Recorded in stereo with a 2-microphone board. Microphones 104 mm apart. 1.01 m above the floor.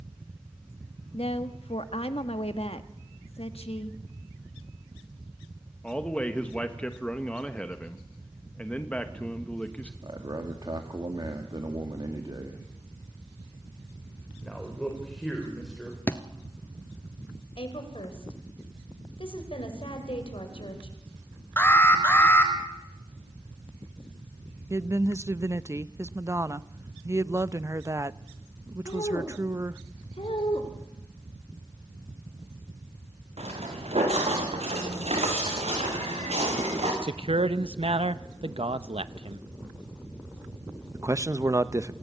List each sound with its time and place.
1.1 s a woman speaking: 70° left (ahead or behind), 1.7 m
5.8 s a man speaking: 10° left (ahead or behind), 1.3 m
10.0 s a man speaking: 45° right (ahead or behind), 2 m
14.4 s a man speaking: centre (ahead or behind), 4 m
16.1 s a thud: 25° left (ahead or behind), 1.3 m
17.6 s a woman speaking: 60° left (ahead or behind), 5 m
21.6 s an alarm: 20° left (ahead or behind), 4.5 m
24.7 s a woman speaking: 30° right (ahead or behind), 0.6 m
28.9 s a woman speaking: 70° left (ahead or behind), 3 m
33.4 s footsteps: 80° right, 6 m
37.0 s a man speaking: 65° right (ahead or behind), 1.0 m
40.9 s a man speaking: 30° right (ahead or behind), 0.9 m